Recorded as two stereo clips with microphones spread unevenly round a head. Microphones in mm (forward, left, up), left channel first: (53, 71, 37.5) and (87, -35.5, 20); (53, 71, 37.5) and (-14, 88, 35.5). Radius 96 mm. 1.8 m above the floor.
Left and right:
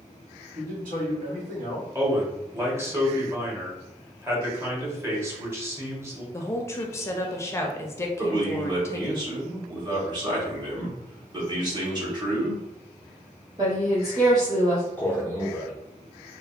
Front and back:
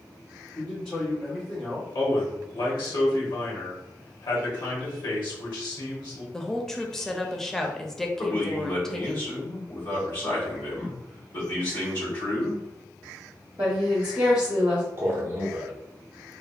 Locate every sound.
0.6 s a man speaking: 70° right, 1.1 m
1.9 s a man speaking: 5° right, 1.3 m
6.3 s a woman speaking: 65° left, 0.5 m
8.2 s a man speaking: 20° right, 1.7 m
13.6 s a woman speaking: 140° right, 0.8 m
15.0 s a man speaking: 155° left, 0.5 m